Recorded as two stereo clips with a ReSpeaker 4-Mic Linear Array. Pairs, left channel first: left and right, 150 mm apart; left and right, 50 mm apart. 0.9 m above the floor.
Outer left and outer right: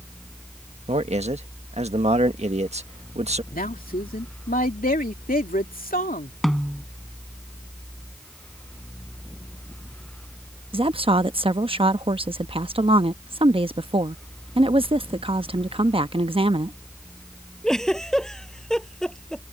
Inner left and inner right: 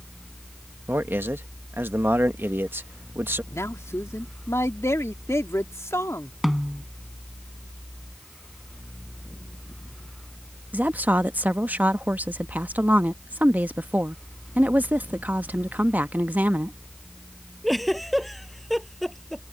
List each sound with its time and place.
0.9 s a man speaking: 45° right (ahead or behind)
3.5 s a man speaking: 75° left (ahead or behind)
6.4 s a snare drum: centre (ahead or behind)
10.7 s a woman speaking: 40° right (ahead or behind)
17.6 s a giggle: 5° left (ahead or behind)